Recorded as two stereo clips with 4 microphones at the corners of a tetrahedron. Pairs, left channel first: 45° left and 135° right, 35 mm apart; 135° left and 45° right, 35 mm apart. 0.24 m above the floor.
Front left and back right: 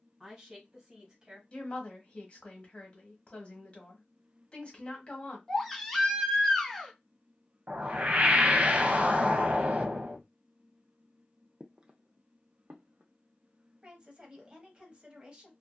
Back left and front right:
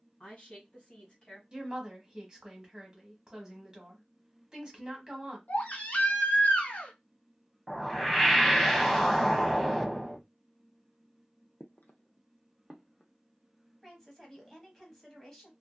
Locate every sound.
0.2 s a woman speaking: 145° left, 1.9 m; by 1.4 s 170° left, 1.7 m
1.5 s a woman speaking: 15° left, 1.2 m
5.5 s a baby crying: 130° left, 0.8 m
7.7 s a whoosh: 145° right, 0.6 m
11.6 s footsteps: 140° left, 0.6 m; by 13.1 s 135° right, 1.3 m
13.8 s a woman speaking: 165° right, 1.1 m